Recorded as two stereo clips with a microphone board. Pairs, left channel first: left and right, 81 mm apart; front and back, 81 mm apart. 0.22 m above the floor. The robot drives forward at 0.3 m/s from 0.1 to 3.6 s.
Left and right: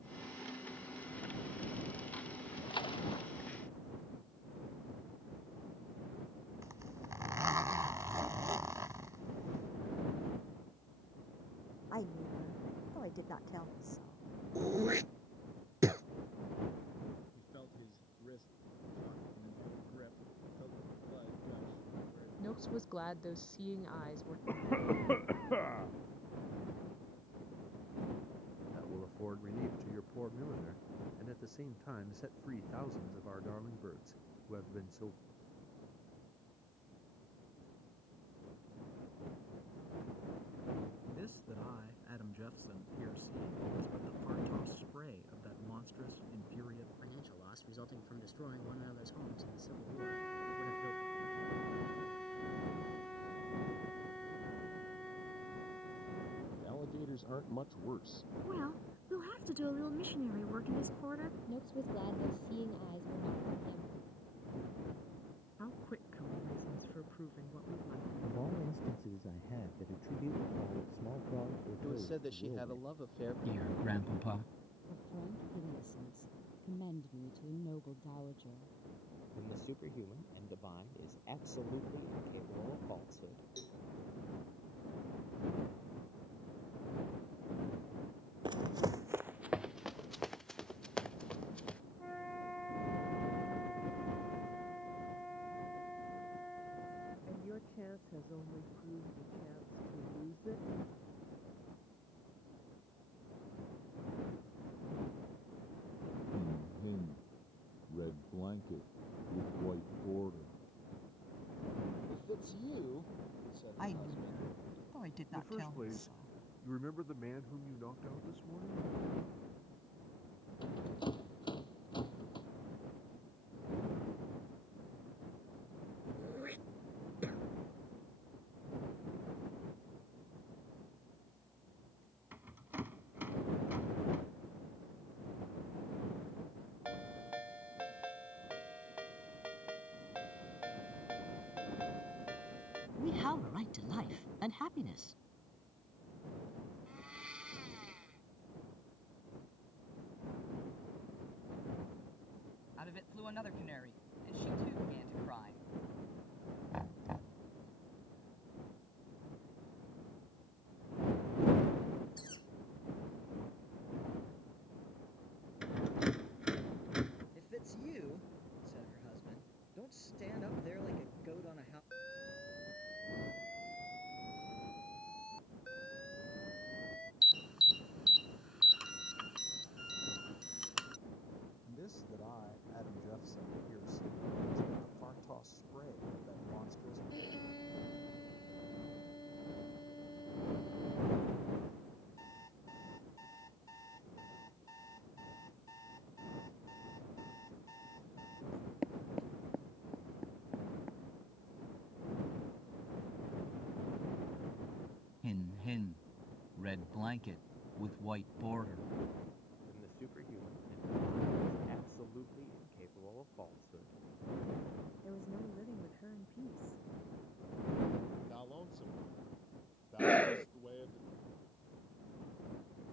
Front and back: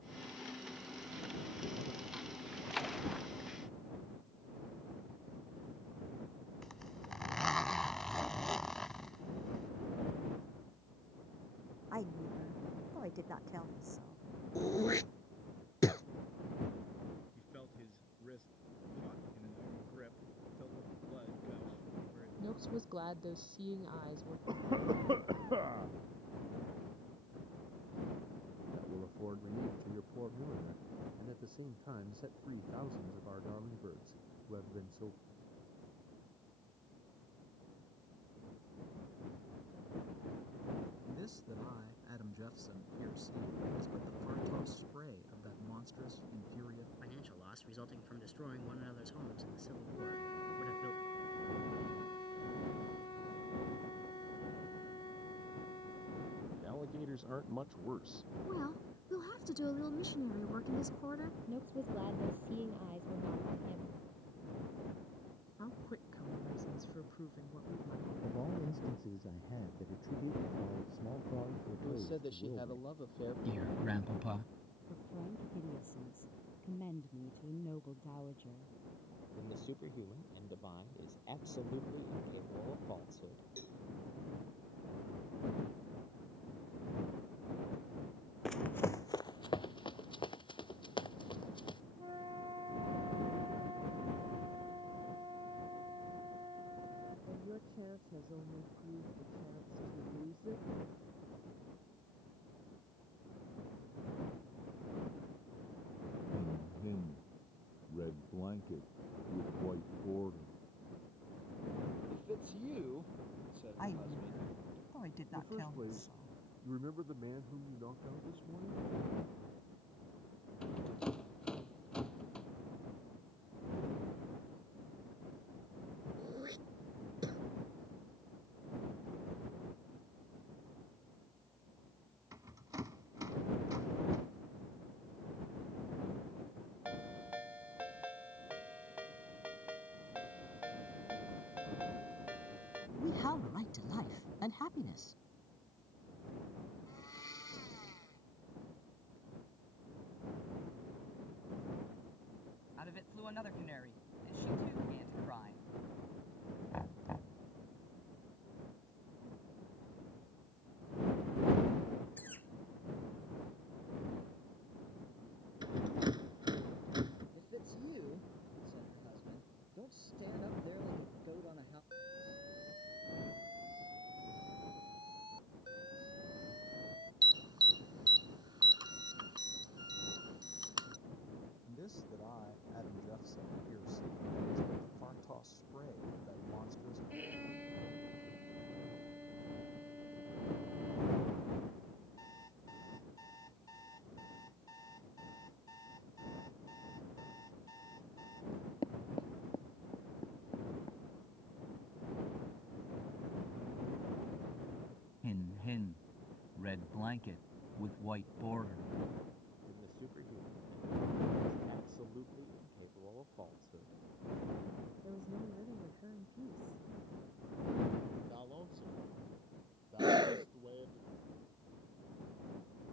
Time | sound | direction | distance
2.5 | a splash | 90° left | ?
6.6 | a zipper | 80° right | ?
11.9 | a woman speaking | 130° left | ?
14.6 | throat clearing | 45° right | ?
17.4 | a man speaking | 80° left | ?
22.4 | a woman speaking | 170° left | ?
24.5 | a cough | 155° left | ?
28.8 | a man speaking | 175° right | ?
41.0 | a man speaking | 150° right | ?
47.0 | a man speaking | 80° left | ?
50.0 | a flute | 10° left | ?
56.5 | a man speaking | 100° left | ?
58.5 | a woman speaking | 30° right | ?
61.5 | a woman speaking | 115° left | ?
65.6 | a woman speaking | 30° left | ?
68.2 | a man speaking | 35° left | ?
71.8 | a man speaking | 5° left | ?
73.5 | a man speaking | 120° left | ?
74.9 | a woman speaking | 65° left | ?
79.4 | a man speaking | 40° left | ?
83.6 | a cowbell | 120° left | ?
88.5 | running footsteps | 90° right | ?
92.0 | a flute | 175° left | ?
97.3 | a woman speaking | 160° left | ?
106.3 | a man speaking | 50° left | ?
112.1 | a man speaking | 105° left | ?
113.8 | a woman speaking | 10° left | ?
115.3 | a man speaking | 175° left | ?
120.6 | a rattle | 80° left | ?
126.2 | throat clearing | 155° right | ?
132.3 | a rattle | 150° right | ?
136.8 | a ringtone | 135° right | ?
143.0 | a man speaking | 15° right | ?
146.9 | a blender | 20° right | ?
152.8 | a man speaking | 40° left | ?
156.7 | knocking | 30° right | ?
162.2 | a bird | 70° left | ?
165.6 | a rattle | 170° right | ?
167.3 | a man speaking | straight behind | ?
171.9 | an alarm | 165° left | ?
177.2 | an alarm | 175° right | ?
181.7 | a man speaking | 45° left | ?
187.1 | a violin | 110° left | ?
192.2 | an alarm clock | 45° left | ?
198.5 | knocking | straight ahead | ?
205.2 | a man speaking | 15° right | ?
209.7 | a man speaking | 150° left | ?
215.0 | a woman speaking | 150° left | ?
218.3 | a man speaking | 175° left | ?
220.0 | a scream | 160° left | ?